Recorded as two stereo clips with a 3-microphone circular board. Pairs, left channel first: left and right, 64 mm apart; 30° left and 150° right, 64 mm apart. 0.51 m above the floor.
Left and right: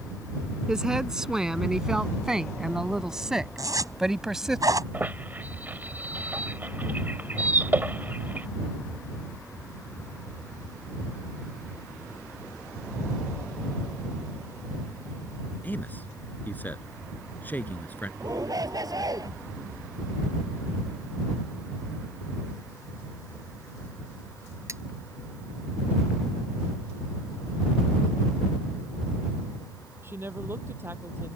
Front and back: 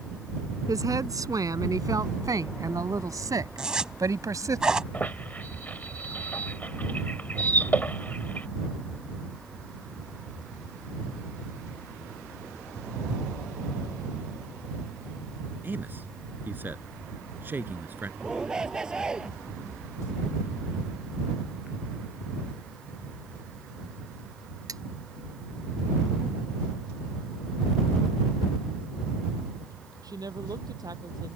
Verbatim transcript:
His head swam and he felt faint and a little sick, but he persisted. Amos, he said, shaking his friend. She never looked at Tackleton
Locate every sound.
0.7 s a woman speaking: 170° right
3.6 s a zipper: 70° right
4.9 s a squeak: 30° right
15.6 s a man speaking: 150° left
18.2 s a shout: 70° right
24.7 s cutlery clinking: 130° right
30.0 s a woman speaking: 145° right